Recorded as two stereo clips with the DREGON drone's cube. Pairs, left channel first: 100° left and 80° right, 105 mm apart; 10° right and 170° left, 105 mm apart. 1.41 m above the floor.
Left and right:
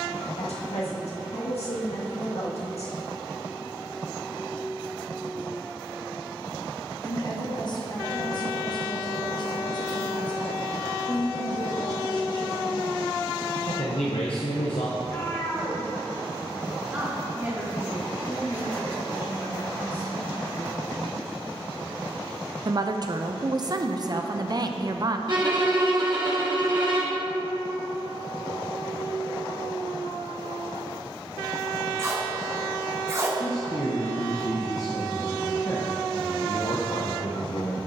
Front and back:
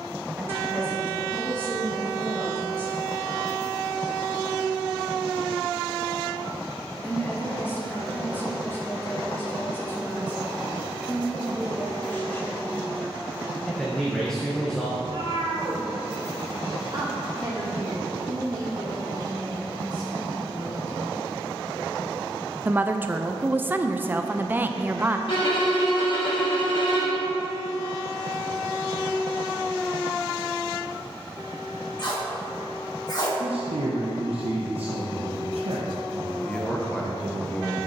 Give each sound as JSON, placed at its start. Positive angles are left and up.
{"t": 0.4, "sound": "a woman speaking", "azimuth_deg": 100, "distance_m": 2.0}
{"t": 7.0, "sound": "a woman speaking", "azimuth_deg": 55, "distance_m": 1.3}
{"t": 13.7, "sound": "a man speaking", "azimuth_deg": 70, "distance_m": 0.8}
{"t": 15.0, "sound": "a cat meowing", "azimuth_deg": 155, "distance_m": 1.6}
{"t": 16.9, "sound": "a woman speaking", "azimuth_deg": -150, "distance_m": 2.5}
{"t": 22.6, "sound": "a woman speaking", "azimuth_deg": -120, "distance_m": 0.5}
{"t": 25.3, "sound": "a violin", "azimuth_deg": -40, "distance_m": 1.7}
{"t": 32.0, "sound": "tape being pulled", "azimuth_deg": -25, "distance_m": 1.2}
{"t": 33.4, "sound": "a man speaking", "azimuth_deg": 155, "distance_m": 1.0}
{"t": 36.4, "sound": "a man speaking", "azimuth_deg": 65, "distance_m": 0.9}